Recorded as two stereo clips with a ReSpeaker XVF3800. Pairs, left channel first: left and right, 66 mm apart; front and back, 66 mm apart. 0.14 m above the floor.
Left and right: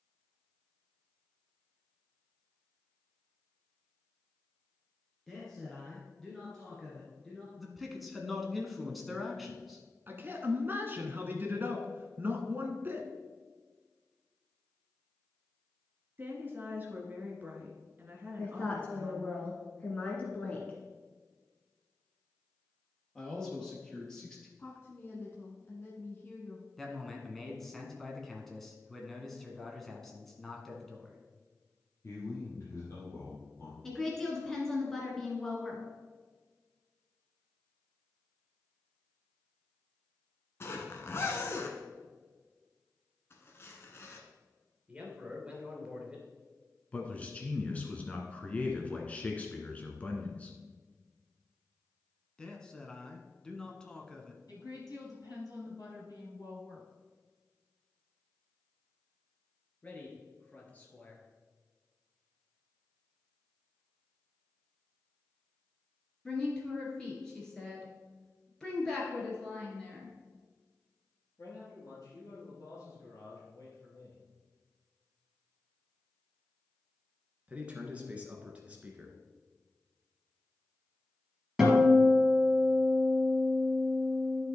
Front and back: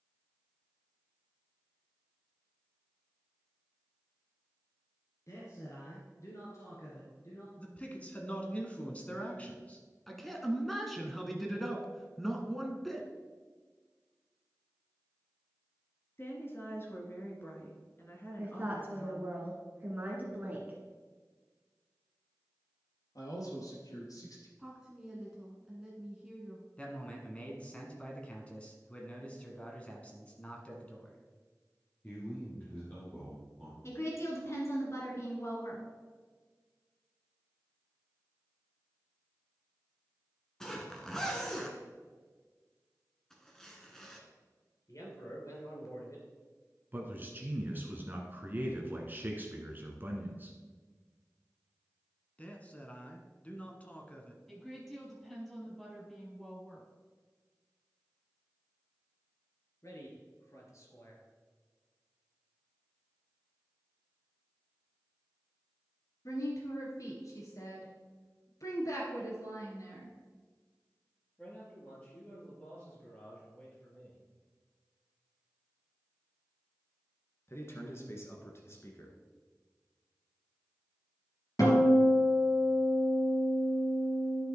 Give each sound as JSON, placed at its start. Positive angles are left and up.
{"t": 5.3, "sound": "a man speaking", "azimuth_deg": 10, "distance_m": 1.8}
{"t": 7.6, "sound": "a man speaking", "azimuth_deg": -5, "distance_m": 1.2}
{"t": 10.1, "sound": "a man speaking", "azimuth_deg": -85, "distance_m": 1.2}
{"t": 16.2, "sound": "a woman speaking", "azimuth_deg": -40, "distance_m": 1.9}
{"t": 18.4, "sound": "a woman speaking", "azimuth_deg": 140, "distance_m": 1.3}
{"t": 23.1, "sound": "a man speaking", "azimuth_deg": 10, "distance_m": 3.0}
{"t": 24.6, "sound": "a woman speaking", "azimuth_deg": 110, "distance_m": 1.2}
{"t": 26.8, "sound": "a man speaking", "azimuth_deg": 10, "distance_m": 1.4}
{"t": 32.0, "sound": "a man speaking", "azimuth_deg": 55, "distance_m": 2.0}
{"t": 33.8, "sound": "a woman speaking", "azimuth_deg": 10, "distance_m": 1.8}
{"t": 40.6, "sound": "a zipper", "azimuth_deg": 75, "distance_m": 1.4}
{"t": 44.9, "sound": "a man speaking", "azimuth_deg": -20, "distance_m": 2.5}
{"t": 46.9, "sound": "a man speaking", "azimuth_deg": 145, "distance_m": 1.5}
{"t": 52.4, "sound": "a man speaking", "azimuth_deg": 30, "distance_m": 1.1}
{"t": 54.5, "sound": "a woman speaking", "azimuth_deg": 85, "distance_m": 3.5}
{"t": 59.8, "sound": "a man speaking", "azimuth_deg": 30, "distance_m": 2.5}
{"t": 66.2, "sound": "a woman speaking", "azimuth_deg": 10, "distance_m": 2.0}
{"t": 71.4, "sound": "a man speaking", "azimuth_deg": 65, "distance_m": 3.5}
{"t": 77.5, "sound": "a man speaking", "azimuth_deg": -30, "distance_m": 1.7}
{"t": 81.6, "sound": "a guitar", "azimuth_deg": -10, "distance_m": 3.5}